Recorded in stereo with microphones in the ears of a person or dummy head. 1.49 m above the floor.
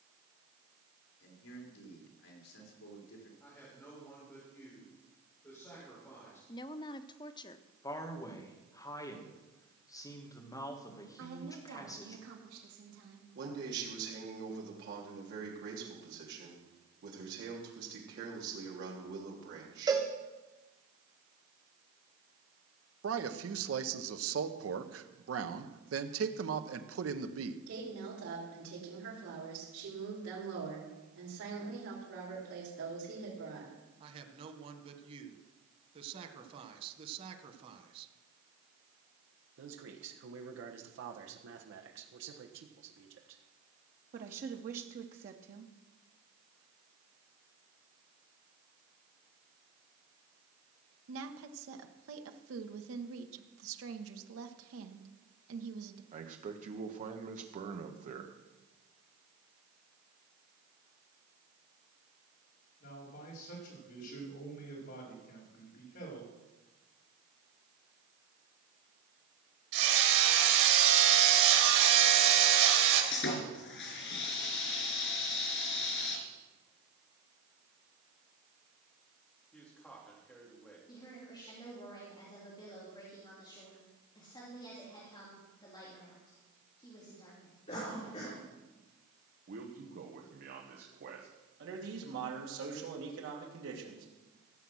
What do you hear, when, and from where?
1.2 s a man speaking: 85° left, 3.5 m
3.4 s a man speaking: 20° left (ahead or behind), 4.5 m
6.5 s a woman speaking: 25° left (ahead or behind), 0.8 m
7.8 s a man speaking: 25° left (ahead or behind), 1.9 m
11.2 s a woman speaking: 75° right (ahead or behind), 2.5 m
13.3 s a man speaking: 55° right (ahead or behind), 3 m
19.9 s a cowbell: 15° right (ahead or behind), 1.3 m
23.0 s a man speaking: 75° right (ahead or behind), 1.1 m
27.7 s a woman speaking: 85° right, 3.5 m
34.0 s a man speaking: 35° right (ahead or behind), 1.4 m
39.6 s a man speaking: 70° right (ahead or behind), 1.3 m
44.1 s a woman speaking: 55° right (ahead or behind), 1.0 m
51.1 s a woman speaking: 90° right, 1.2 m
56.1 s a man speaking: 40° right (ahead or behind), 1.4 m
62.8 s a man speaking: 65° left (ahead or behind), 4.5 m
69.7 s hammering: 75° right (ahead or behind), 3 m
73.1 s sawing: 70° left (ahead or behind), 4 m
79.5 s a man speaking: 10° left (ahead or behind), 3.5 m
80.9 s a woman speaking: 30° left (ahead or behind), 3.5 m
87.7 s a cough: 45° left (ahead or behind), 5.5 m
89.5 s a man speaking: 50° right (ahead or behind), 1.4 m
91.6 s a man speaking: 65° right (ahead or behind), 3 m